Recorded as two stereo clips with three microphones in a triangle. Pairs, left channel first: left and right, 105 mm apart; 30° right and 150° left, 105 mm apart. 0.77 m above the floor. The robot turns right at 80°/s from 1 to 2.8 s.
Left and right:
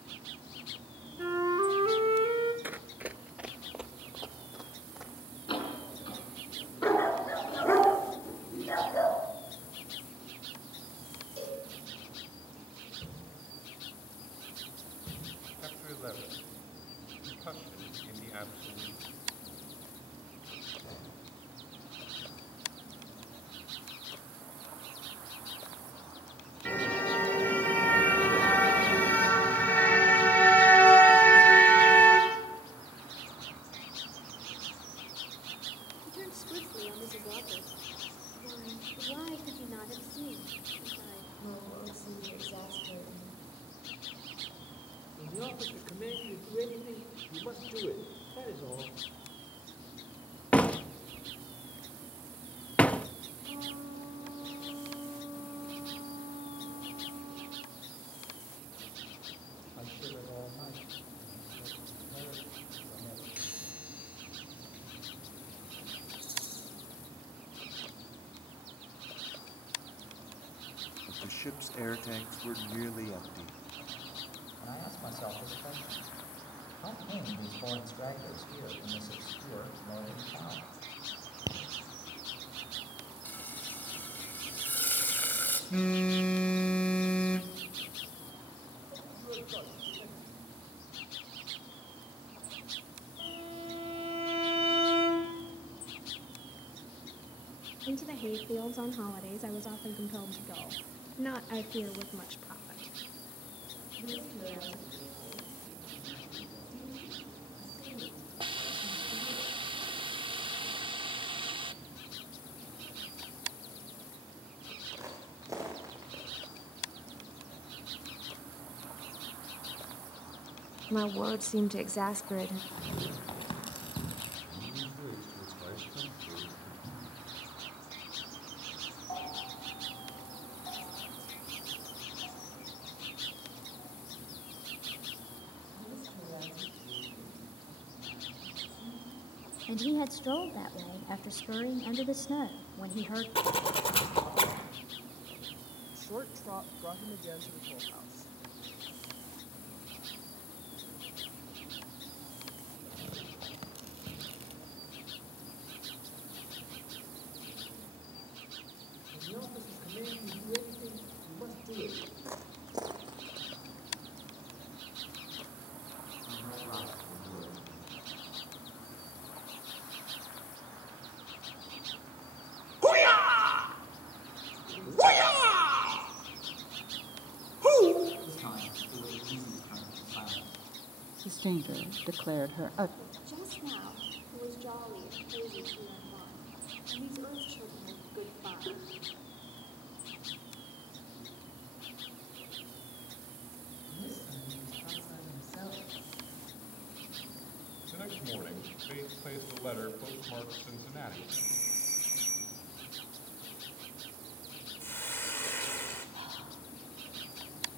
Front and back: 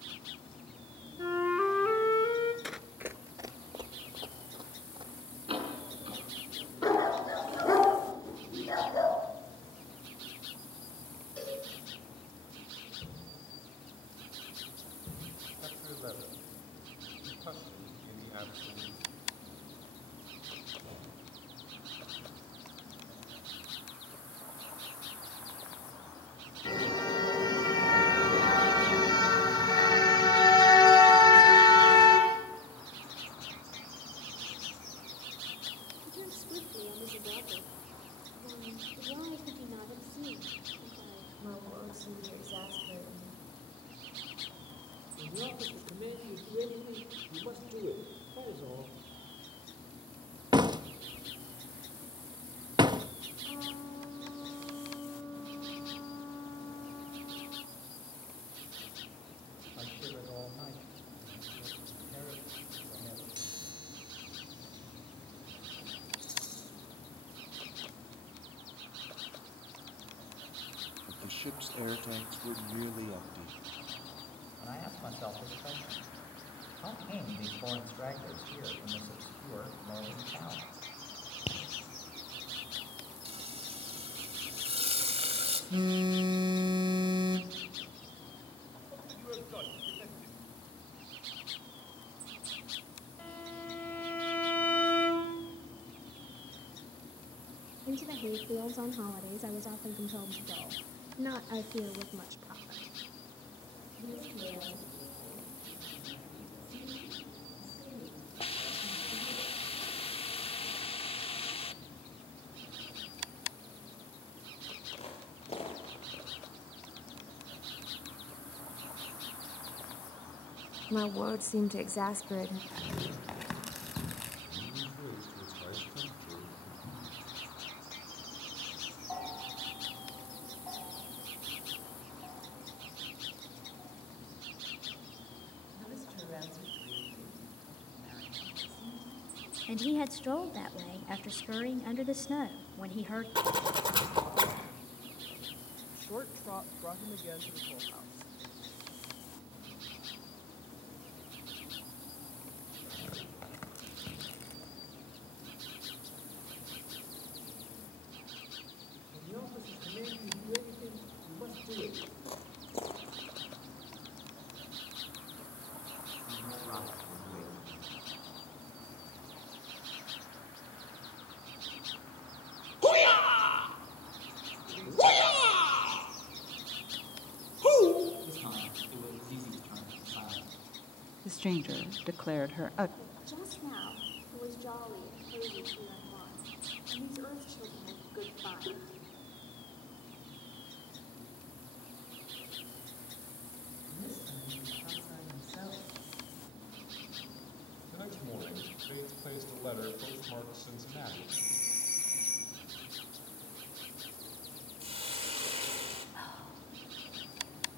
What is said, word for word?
The ship's air tanks were nearly empty. And I asked myself this question. How came these foreign stragglers here in this obscure northern town? Into the hayfields on holidays I was often compelled to go. Not, I fear, with much profit. My words seem to exasperate him. And he had strolled that way after scurrying under the snow when he heard... Short trot brought him again to the toll house. The office is commanding you to do anything, you must do it. The stranger declared her ut. Just now, it was jolly and cozy here and one, and these earth children had good fun. This time he was outside himself. The next morning, Faith placed a letter postmarked Cincinnati.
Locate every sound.
1.2 s a flute: 160° right, 1.5 m; by 2.5 s 55° right, 1.5 m
2.6 s running footsteps: 120° right, 0.7 m; by 5.4 s 175° right, 3 m
5.5 s a door slam: 125° left, 7 m
6.8 s a dog barking: 25° left, 4 m
11.4 s a cowbell: 105° right, 9 m
13.0 s a thud: 10° left, 6.5 m
15.6 s a man speaking: 165° right, 4 m
20.7 s a whoosh: 145° left, 3 m
26.6 s a car horn: 15° left, 7 m
36.1 s a woman speaking: 175° left, 2 m
41.4 s a woman speaking: 100° left, 4.5 m
45.2 s a man speaking: 170° left, 2 m
50.5 s a door slam: 160° left, 0.6 m
53.5 s a trumpet: 85° right, 10 m
59.8 s a man speaking: 40° left, 4 m
63.4 s a chime: 165° right, 3.5 m
66.2 s a rattle: 110° right, 6 m
71.1 s a man speaking: 150° left, 1.0 m
74.6 s a man speaking: 45° left, 4.5 m
81.5 s tapping: 35° right, 2.5 m
83.2 s frying: 160° left, 2.5 m
85.7 s a phone buzzing: 165° left, 1.0 m
88.9 s a man speaking: 120° right, 4 m
93.2 s a violin: 105° right, 4 m
97.9 s a woman speaking: 165° left, 0.7 m
104.0 s a woman speaking: 170° left, 9 m
108.4 s a hiss: 55° right, 0.7 m
115.0 s footsteps: 30° right, 7 m; by 116.2 s 35° right, 6 m
120.9 s a woman speaking: 15° left, 0.6 m
122.7 s tearing paper: 60° left, 4.5 m
124.5 s a man speaking: 55° right, 3 m
126.8 s a cupboard door: 25° right, 7.5 m
129.1 s a bell: 60° left, 7.5 m
135.8 s a woman speaking: 125° right, 4.5 m
139.7 s a woman speaking: 50° left, 1.2 m
143.3 s a zipper: 110° left, 2 m
145.9 s a woman speaking: 85° right, 0.7 m
152.8 s tearing paper: 95° right, 2.5 m
159.1 s a man speaking: 145° right, 3.5 m
162.2 s footsteps: 25° right, 2 m; by 163.5 s 55° right, 3 m
166.3 s a man speaking: 45° left, 6.5 m
172.8 s a shout: 25° right, 2.5 m
178.2 s a man speaking: 140° left, 6 m
181.2 s a woman speaking: 130° right, 0.9 m
183.0 s a woman speaking: 75° right, 3 m
188.7 s tapping: 150° left, 5 m
193.9 s a woman speaking: 35° left, 6 m
197.9 s a man speaking: 15° left, 3.5 m
201.3 s a doorbell: 70° right, 1.0 m
204.8 s a hiss: 160° left, 3 m
206.2 s whispering: 100° right, 6.5 m